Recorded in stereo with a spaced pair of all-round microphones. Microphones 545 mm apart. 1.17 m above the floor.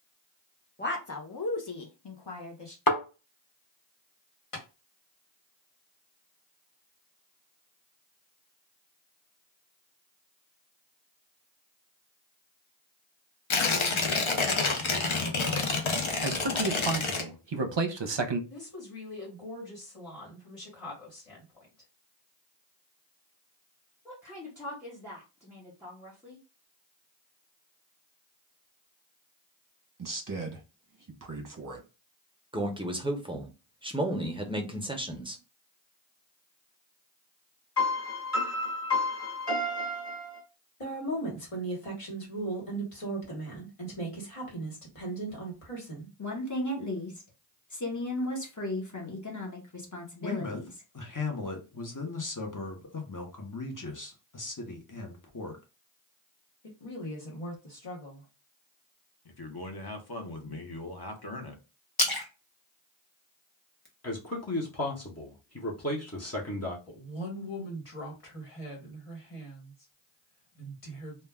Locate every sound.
0.8 s a woman speaking: 20° left (ahead or behind), 0.6 m; by 2.8 s 50° left (ahead or behind), 0.9 m
2.9 s a thud: 35° left (ahead or behind), 0.8 m
4.5 s tapping: 70° left (ahead or behind), 1.1 m
13.5 s tearing paper: 60° left (ahead or behind), 0.6 m
16.2 s a man speaking: 55° right (ahead or behind), 0.5 m
18.5 s a woman speaking: 70° left (ahead or behind), 1.3 m
24.1 s a woman speaking: centre (ahead or behind), 0.8 m
30.0 s a man speaking: 35° right (ahead or behind), 0.6 m
32.5 s a man speaking: 10° right (ahead or behind), 0.6 m
37.8 s a piano: 40° left (ahead or behind), 1.6 m
40.8 s a woman speaking: 70° left (ahead or behind), 1.2 m
46.2 s a woman speaking: 35° left (ahead or behind), 0.9 m
50.2 s a man speaking: 35° left (ahead or behind), 0.7 m
56.6 s a woman speaking: 75° left (ahead or behind), 0.9 m
59.2 s a man speaking: 45° left (ahead or behind), 0.7 m
62.0 s a splash: 40° left (ahead or behind), 0.8 m
64.0 s a man speaking: 30° left (ahead or behind), 0.7 m
66.9 s a woman speaking: 70° left (ahead or behind), 1.2 m